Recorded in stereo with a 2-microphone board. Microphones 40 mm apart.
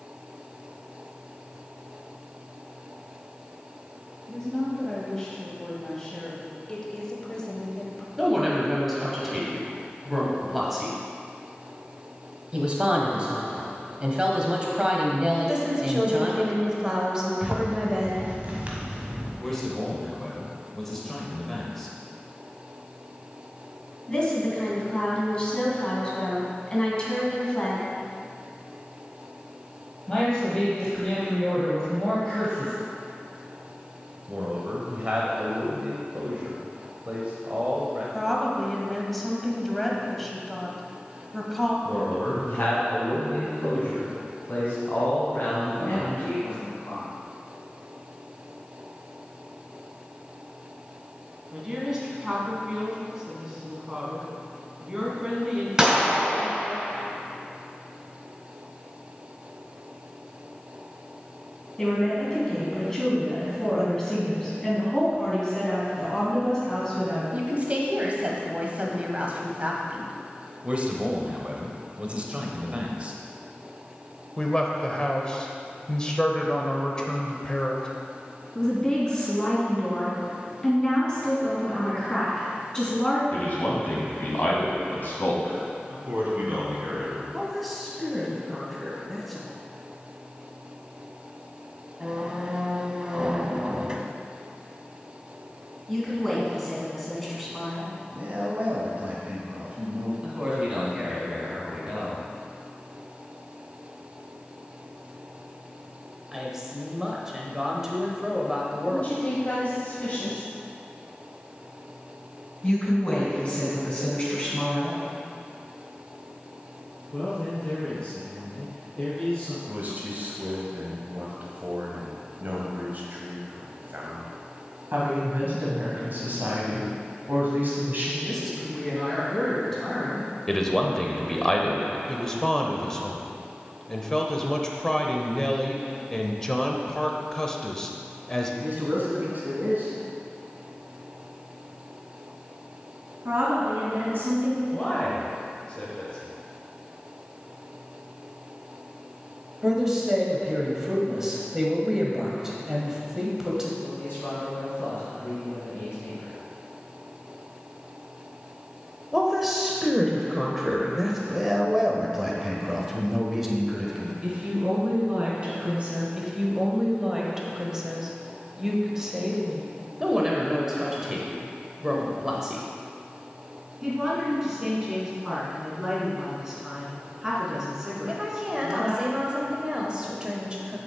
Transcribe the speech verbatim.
It is not that I wish to avoid my sheriff. It is a prison within a... No one ever knows how to take you, grumbled Potsy. He was fond of his father, and felt as much pride in Nellie just as children time... came in with flowers and covered my bed. Worst of all, however, was the strike in the banks. This is the kind of cloud in which snowflowers grow, and I turned and fled. My observated this peremptory order with more curses. Moreover, he had over the enclosure placed all records. Probably it meant something dreadful, she thought. Recall. Moreover, he had over the enclosure placed all around the ground. Keep us in the cloud. My dear Mister Copperfield, said Missus Micawber, your friendly influence. They were met at the gate by Julia and four other seniors, and the whole party set out for the Omnibus House without... You can stay here, said the boy, suddenly aroused from his apathy. Worst of all, however, was the strike in the banks. We left the house and started on our return to Parrot. It was a big sliding door, and now stood open on a crack, just large... It is one thing to be idle and skulk. Of course, we don't inherit. Well, the spirit of the contrary, that's all. You can wait, he said with a sinister smile. Well, well, replied Pencroft. Of course we don't care wherever we go. I have seen much and gone to and fro about the world. What do you think that is suspicious? You can wait, he said with a sinister smile. Well, then there is, said Henry. There is something. Who was too swift and leapt forward, and no one grew tree found. Having invented American society, or at least the machinist, Petrie and I are very retiring. It is one thing to be idle. He was fond of his father, and felt as much pride in Nellie and John Parke Custis as Mister Wilson thinks there is. Probably it meant something. Why? Said Betsy. Further stay appearing fruitless, they were re-embarked, and the fleet put to the astronomical thought, reading with an newspaper. Oh, the spirit of contrary, that's... Well, well, replied Pencroft, with no reason he could have given. If you only liked, Princess, if you only liked, Princess, you could say to me... No one ever knows how to take you, grumbled Potsy. He'd wandered into Saint James Park and had lighted by this time half a dozen cigarettes. If I can, I'll sing on something else, returned Mister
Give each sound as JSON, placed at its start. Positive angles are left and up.
{"t": 4.3, "sound": "a woman speaking", "side_deg": 10, "distance_m": 1.5}
{"t": 6.7, "sound": "a woman speaking", "side_deg": 20, "distance_m": 1.3}
{"t": 8.2, "sound": "a woman speaking", "side_deg": 0, "distance_m": 1.9}
{"t": 12.5, "sound": "a man speaking", "side_deg": -25, "distance_m": 1.5}
{"t": 15.5, "sound": "a woman speaking", "side_deg": -15, "distance_m": 1.2}
{"t": 17.4, "sound": "a zipper", "side_deg": -35, "distance_m": 1.4}
{"t": 19.4, "sound": "a man speaking", "side_deg": 10, "distance_m": 1.6}
{"t": 24.1, "sound": "a woman speaking", "side_deg": 25, "distance_m": 2.0}
{"t": 30.1, "sound": "a man speaking", "side_deg": 20, "distance_m": 1.6}
{"t": 34.3, "sound": "a man speaking", "side_deg": -30, "distance_m": 1.2}
{"t": 38.1, "sound": "a woman speaking", "side_deg": 5, "distance_m": 1.4}
{"t": 41.9, "sound": "a man speaking", "side_deg": 55, "distance_m": 2.0}
{"t": 45.8, "sound": "a woman speaking", "side_deg": 65, "distance_m": 2.5}
{"t": 51.5, "sound": "a woman speaking", "side_deg": -15, "distance_m": 2.5}
{"t": 55.8, "sound": "a gunshot", "side_deg": -15, "distance_m": 2.5}
{"t": 61.8, "sound": "a woman speaking", "side_deg": 15, "distance_m": 3.0}
{"t": 67.3, "sound": "a woman speaking", "side_deg": -35, "distance_m": 1.4}
{"t": 70.6, "sound": "a man speaking", "side_deg": -30, "distance_m": 1.1}
{"t": 74.4, "sound": "a man speaking", "side_deg": 20, "distance_m": 0.9}
{"t": 78.5, "sound": "a woman speaking", "side_deg": 20, "distance_m": 3.0}
{"t": 83.3, "sound": "a man speaking", "side_deg": 50, "distance_m": 2.0}
{"t": 85.9, "sound": "a man speaking", "side_deg": -50, "distance_m": 3.0}
{"t": 87.3, "sound": "a woman speaking", "side_deg": 0, "distance_m": 2.0}
{"t": 92.0, "sound": "a squeak", "side_deg": -25, "distance_m": 0.6}
{"t": 95.9, "sound": "a woman speaking", "side_deg": 0, "distance_m": 3.0}
{"t": 98.1, "sound": "a man speaking", "side_deg": -40, "distance_m": 2.0}
{"t": 100.2, "sound": "a man speaking", "side_deg": -20, "distance_m": 2.5}
{"t": 106.3, "sound": "a man speaking", "side_deg": -10, "distance_m": 1.3}
{"t": 108.9, "sound": "a woman speaking", "side_deg": 40, "distance_m": 1.5}
{"t": 112.6, "sound": "a woman speaking", "side_deg": 30, "distance_m": 3.0}
{"t": 117.1, "sound": "a man speaking", "side_deg": 25, "distance_m": 3.0}
{"t": 119.7, "sound": "a man speaking", "side_deg": -45, "distance_m": 1.9}
{"t": 124.9, "sound": "a woman speaking", "side_deg": -50, "distance_m": 2.0}
{"t": 128.2, "sound": "a man speaking", "side_deg": 10, "distance_m": 3.0}
{"t": 130.5, "sound": "a man speaking", "side_deg": 15, "distance_m": 1.0}
{"t": 132.1, "sound": "a man speaking", "side_deg": 15, "distance_m": 0.9}
{"t": 138.6, "sound": "a man speaking", "side_deg": -50, "distance_m": 2.0}
{"t": 143.2, "sound": "a woman speaking", "side_deg": -60, "distance_m": 2.5}
{"t": 144.7, "sound": "a man speaking", "side_deg": 30, "distance_m": 1.6}
{"t": 149.6, "sound": "a man speaking", "side_deg": -10, "distance_m": 1.7}
{"t": 153.8, "sound": "a man speaking", "side_deg": 65, "distance_m": 3.5}
{"t": 159.1, "sound": "a woman speaking", "side_deg": -5, "distance_m": 0.9}
{"t": 161.3, "sound": "a man speaking", "side_deg": -10, "distance_m": 1.1}
{"t": 164.2, "sound": "a woman speaking", "side_deg": -30, "distance_m": 2.5}
{"t": 166.2, "sound": "a woman speaking", "side_deg": -10, "distance_m": 1.2}
{"t": 170.0, "sound": "a woman speaking", "side_deg": -15, "distance_m": 0.9}
{"t": 173.8, "sound": "a woman speaking", "side_deg": -15, "distance_m": 2.5}
{"t": 178.1, "sound": "a woman speaking", "side_deg": -25, "distance_m": 1.0}